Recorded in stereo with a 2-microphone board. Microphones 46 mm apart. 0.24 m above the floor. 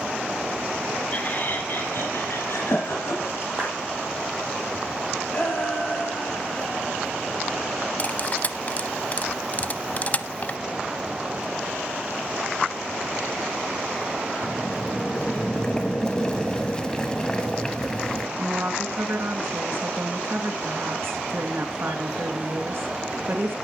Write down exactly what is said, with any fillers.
Covered on the table, so when we covered the house during that five and thirty years, but if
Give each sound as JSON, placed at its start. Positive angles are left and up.
{"t": 1.1, "sound": "laughter", "side_deg": 30, "distance_m": 1.1}
{"t": 3.5, "sound": "a clap", "side_deg": -15, "distance_m": 8.0}
{"t": 5.3, "sound": "a shout", "side_deg": 30, "distance_m": 6.5}
{"t": 8.0, "sound": "cutlery clinking", "side_deg": 35, "distance_m": 0.7}
{"t": 14.4, "sound": "boiling", "side_deg": 20, "distance_m": 1.0}
{"t": 18.4, "sound": "a woman speaking", "side_deg": -55, "distance_m": 3.0}